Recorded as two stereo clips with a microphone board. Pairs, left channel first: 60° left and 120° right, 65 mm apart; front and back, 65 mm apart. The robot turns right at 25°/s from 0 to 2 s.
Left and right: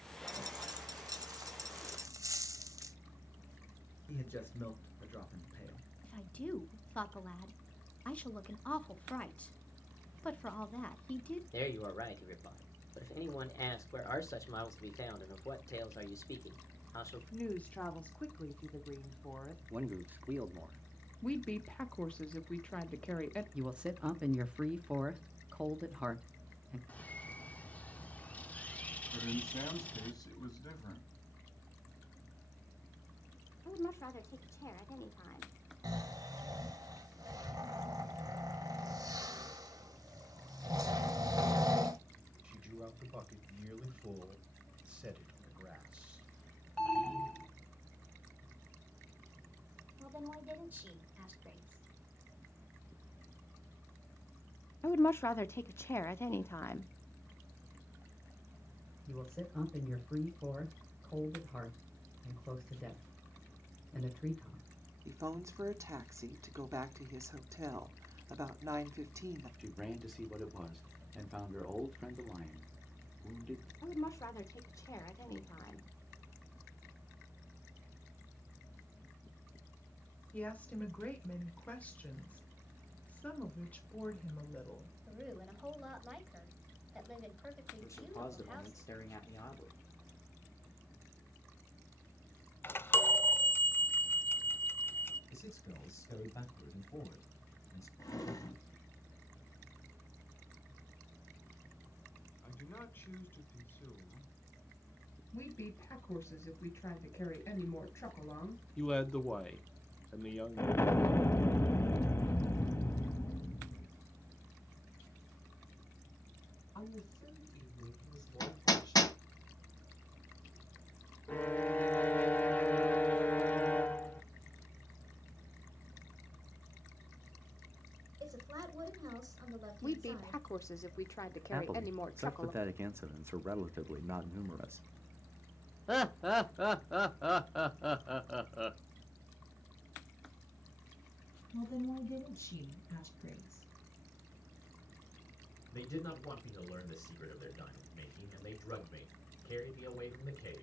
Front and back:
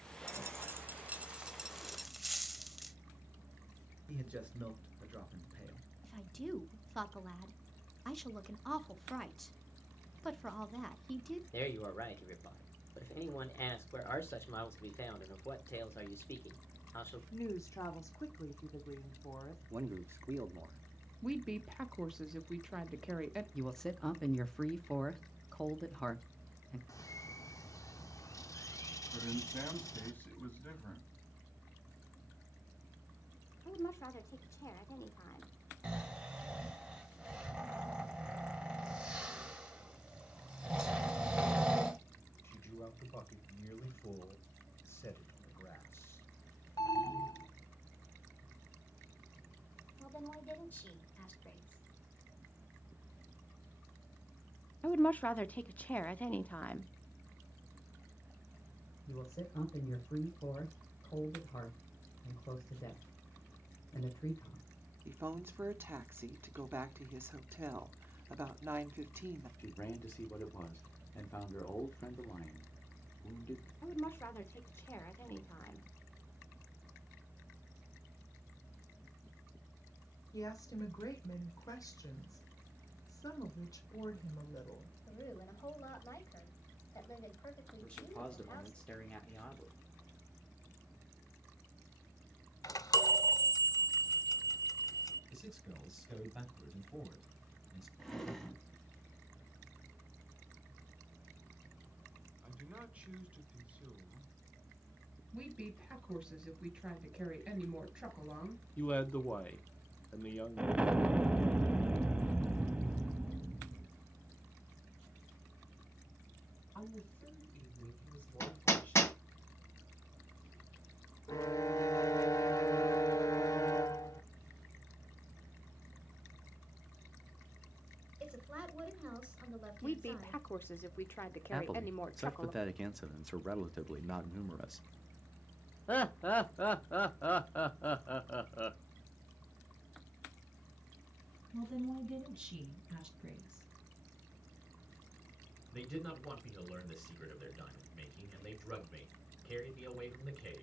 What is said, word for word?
He had just milked a drop in the pail. If I do, thought the lad, I shall look an awful fright. But for all that, he did... There you are right, he replied. But if anyone asks where are such models to be found and of what tales are you speaking, how shall... News travels quickly through the green forest. One group squealed more. We'd be pack horses if we tried to carry it. You will sit up in your free forest, cold at heart. And... But in Sam's case, it was different. I would much rather take a chair at any time. She drew out the bucket nearly full and set it in the grass. Well, then why didn't she? Asked Briggs. I would much rather take a chair at any time. You will sit up in your free forest, cold at heart and close to death. In a treetop. He phones for a taxi to go back to his hotel. About nine fifteen. She ran to see what it was and found her old friend the lion, wounded. I would much rather take a chair at any time. He asked him a great many questions, some of which bored him a little. Peru and a whole lot like her, that live in perfectly beautiful houses. She paused a moment, staring at me oddly. The six girls scurried backward and forward. And I do not choose to consume. We'd be pack horses if we tried to carry any more truck along. He led the way, and the young man... On the third evening, his one question. It's a flat wooden house on the left-hand side. We'd be pack horses if we tried to carry Happily, any more truck along. Such pathetic incidents are relatively not numerous. Well, then why didn't she? Asked Briggs. They did not want me to learn the secret of their diamond making, and they drugged me, carried me away from the cave,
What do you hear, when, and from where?
0.3 s a dropped coin: 135° right, 0.9 m; by 3.0 s 90° right, 0.9 m
4.1 s a man speaking: 110° left, 3 m
6.0 s a woman speaking: 85° left, 0.9 m
11.5 s a man speaking: 40° left, 1.9 m
17.3 s a woman speaking: straight ahead, 1.0 m
19.7 s a man speaking: 165° right, 0.8 m
21.2 s a woman speaking: 110° left, 0.7 m
23.5 s a man speaking: 70° right, 0.9 m
26.9 s a bird: straight ahead, 1.0 m
29.1 s a man speaking: 65° left, 4.5 m
33.6 s a woman speaking: 30° left, 1.3 m
35.8 s snoring: 105° right, 1.7 m
42.4 s a man speaking: 50° right, 2.5 m
46.8 s an alarm: 15° right, 2.5 m
50.0 s a woman speaking: 60° right, 2.5 m
54.8 s a woman speaking: 50° left, 0.7 m
59.1 s a man speaking: 25° right, 2 m
65.0 s a woman speaking: 135° right, 1.0 m
69.6 s a man speaking: 35° right, 1.5 m
73.8 s a woman speaking: 45° left, 1.8 m
80.3 s a woman speaking: 5° right, 2 m
85.1 s a woman speaking: 35° right, 3.5 m
87.8 s a man speaking: 70° left, 1.5 m
92.6 s a chime: 10° left, 0.5 m
95.3 s a man speaking: 95° left, 3.5 m
98.0 s a drawer: 85° left, 1.9 m
102.4 s a man speaking: 110° left, 2.5 m
105.3 s a woman speaking: 105° left, 4.5 m
108.8 s a man speaking: straight ahead, 0.9 m
110.6 s an explosion: 110° left, 0.9 m
116.8 s a woman speaking: 65° left, 5.5 m
118.4 s hammering: 50° left, 3 m
121.3 s a violin: 5° left, 0.7 m
128.2 s a woman speaking: 105° right, 3 m
129.8 s a woman speaking: 45° left, 1.0 m
131.5 s a man speaking: 95° right, 0.8 m
135.9 s laughter: 40° right, 0.8 m
141.5 s a woman speaking: 100° left, 4.5 m
145.7 s a man speaking: 90° left, 5 m